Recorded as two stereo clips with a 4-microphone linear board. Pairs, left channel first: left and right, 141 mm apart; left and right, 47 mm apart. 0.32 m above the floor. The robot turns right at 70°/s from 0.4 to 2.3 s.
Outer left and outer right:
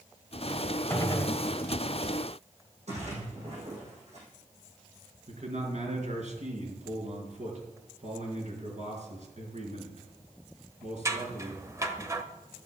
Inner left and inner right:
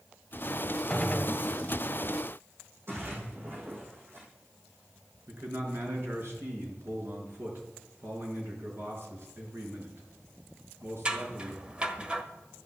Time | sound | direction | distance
0.9 | a gunshot | 25° left | 1.3 m
2.9 | a splash | 50° right (ahead or behind) | 5.5 m
5.3 | a man speaking | 55° right (ahead or behind) | 4.5 m
11.1 | scissors | 20° right (ahead or behind) | 1.2 m